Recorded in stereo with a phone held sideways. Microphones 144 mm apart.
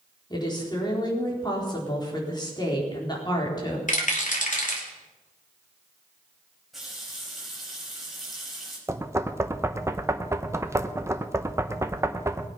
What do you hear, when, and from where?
0.3 s a woman speaking: 30° left (ahead or behind), 4 m
3.9 s a rattle: 65° left (ahead or behind), 3 m
6.7 s a running tap: centre (ahead or behind), 5 m
8.9 s knocking: 20° right (ahead or behind), 0.9 m